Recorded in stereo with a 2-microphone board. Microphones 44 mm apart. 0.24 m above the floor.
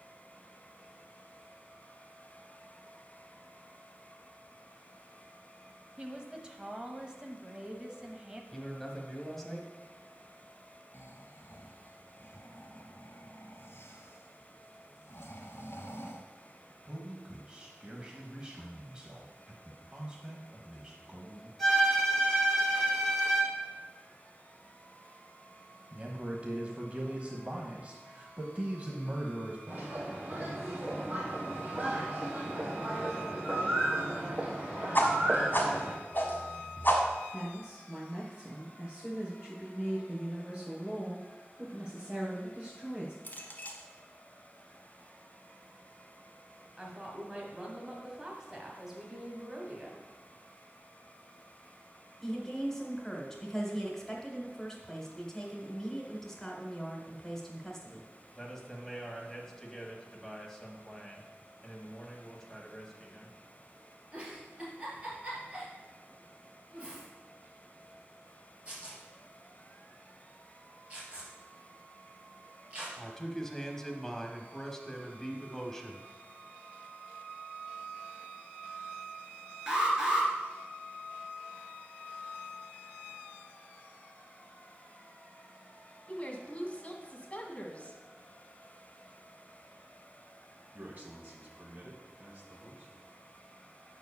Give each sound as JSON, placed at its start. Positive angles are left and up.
{"t": 6.0, "sound": "a woman speaking", "side_deg": -20, "distance_m": 0.9}
{"t": 8.5, "sound": "a man speaking", "side_deg": 5, "distance_m": 1.3}
{"t": 10.9, "sound": "snoring", "side_deg": 65, "distance_m": 1.2}
{"t": 16.8, "sound": "a man speaking", "side_deg": -20, "distance_m": 1.2}
{"t": 21.6, "sound": "a violin", "side_deg": 0, "distance_m": 4.5}
{"t": 25.9, "sound": "a man speaking", "side_deg": -30, "distance_m": 1.0}
{"t": 29.7, "sound": "a bird", "side_deg": -40, "distance_m": 2.5}
{"t": 35.0, "sound": "a whoosh", "side_deg": 50, "distance_m": 1.4}
{"t": 37.3, "sound": "a woman speaking", "side_deg": -25, "distance_m": 4.5}
{"t": 43.2, "sound": "a clink", "side_deg": 40, "distance_m": 1.4}
{"t": 46.8, "sound": "a woman speaking", "side_deg": -10, "distance_m": 1.5}
{"t": 52.2, "sound": "a woman speaking", "side_deg": 10, "distance_m": 1.4}
{"t": 58.4, "sound": "a man speaking", "side_deg": 5, "distance_m": 1.5}
{"t": 64.1, "sound": "a giggle", "side_deg": -25, "distance_m": 3.0}
{"t": 68.7, "sound": "tearing paper", "side_deg": -30, "distance_m": 3.5}
{"t": 73.0, "sound": "a man speaking", "side_deg": 10, "distance_m": 1.1}
{"t": 79.7, "sound": "an alarm", "side_deg": -15, "distance_m": 2.0}
{"t": 86.1, "sound": "a woman speaking", "side_deg": 30, "distance_m": 1.5}
{"t": 90.7, "sound": "a man speaking", "side_deg": -40, "distance_m": 1.7}